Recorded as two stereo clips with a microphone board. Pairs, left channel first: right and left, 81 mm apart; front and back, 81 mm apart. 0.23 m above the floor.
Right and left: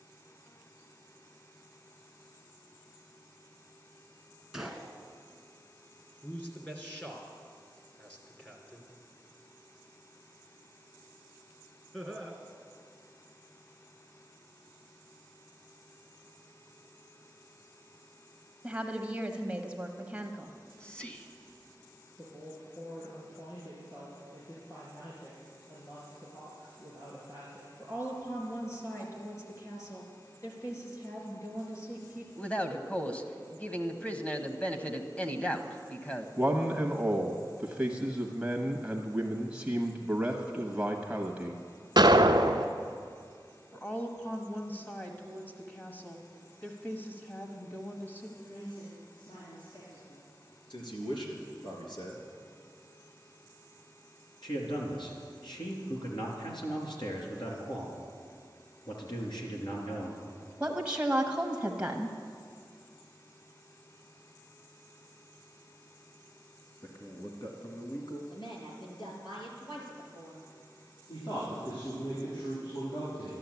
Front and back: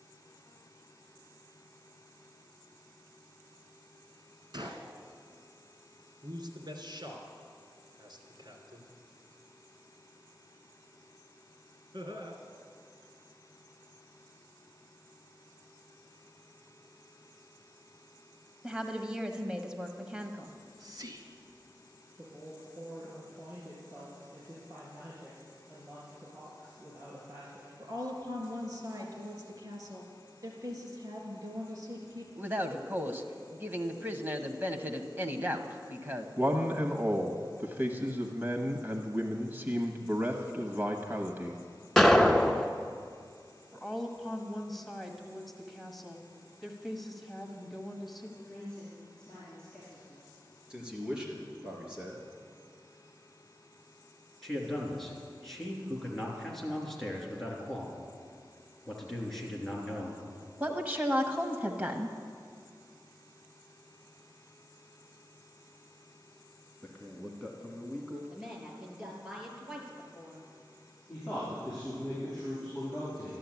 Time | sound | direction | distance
4.5 | a gunshot | 175° left | 2.5 m
6.2 | a man speaking | 160° right | 3 m
11.9 | laughter | 175° right | 3 m
18.6 | a woman speaking | 125° left | 1.2 m
20.5 | whispering | 165° right | 1.7 m
22.2 | a woman speaking | 115° right | 5.5 m
27.8 | a woman speaking | 135° right | 3.5 m
32.4 | a man speaking | 145° right | 1.0 m
36.4 | a man speaking | 145° left | 1.1 m
42.0 | an explosion | 85° left | 0.9 m
43.7 | a woman speaking | 85° right | 1.3 m
48.4 | a woman speaking | 80° right | 4.5 m
50.7 | a man speaking | 100° right | 3.5 m
54.4 | a man speaking | 85° right | 3.5 m
60.6 | a woman speaking | 140° left | 1.0 m
66.8 | a man speaking | 85° right | 1.6 m
68.3 | a woman speaking | 100° right | 3.5 m
71.1 | a man speaking | 80° right | 6.5 m